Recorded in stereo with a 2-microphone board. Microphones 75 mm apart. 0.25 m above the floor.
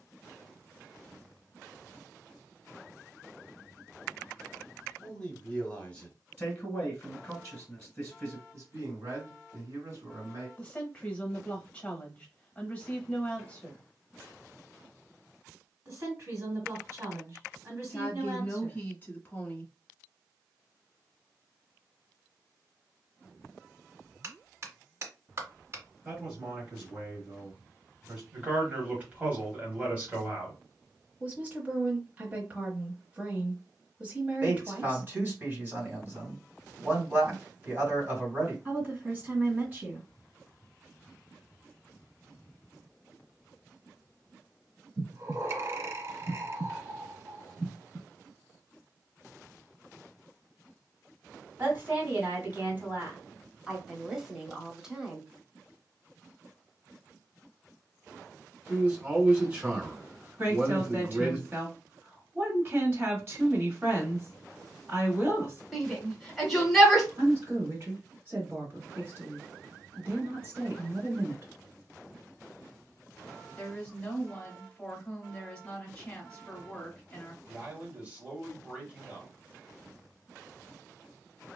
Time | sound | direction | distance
5.0 | a man speaking | 15° left (ahead or behind) | 1.6 m
6.4 | a man speaking | 10° left (ahead or behind) | 1.8 m
8.5 | a man speaking | 45° right (ahead or behind) | 2.0 m
10.6 | a woman speaking | 20° left (ahead or behind) | 0.9 m
15.8 | a woman speaking | 45° right (ahead or behind) | 1.8 m
17.9 | a woman speaking | 30° left (ahead or behind) | 1.2 m
24.2 | a clap | 40° right (ahead or behind) | 1.6 m
26.1 | a man speaking | 20° right (ahead or behind) | 1.3 m
28.3 | a man speaking | 20° right (ahead or behind) | 1.1 m
31.2 | a woman speaking | 20° right (ahead or behind) | 1.0 m
34.4 | a man speaking | 30° right (ahead or behind) | 2.0 m
38.6 | a woman speaking | 30° right (ahead or behind) | 2 m
45.0 | breathing | 45° right (ahead or behind) | 0.6 m
51.6 | a woman speaking | 30° right (ahead or behind) | 2 m
53.7 | a woman speaking | 5° right (ahead or behind) | 1.1 m
58.7 | a man speaking | 25° right (ahead or behind) | 1.5 m
60.4 | a woman speaking | 35° right (ahead or behind) | 1.6 m
65.7 | a shout | centre (ahead or behind) | 1.2 m
67.2 | a woman speaking | 30° right (ahead or behind) | 1.6 m
73.6 | a woman speaking | 15° left (ahead or behind) | 1.6 m
77.5 | a man speaking | 20° right (ahead or behind) | 1.3 m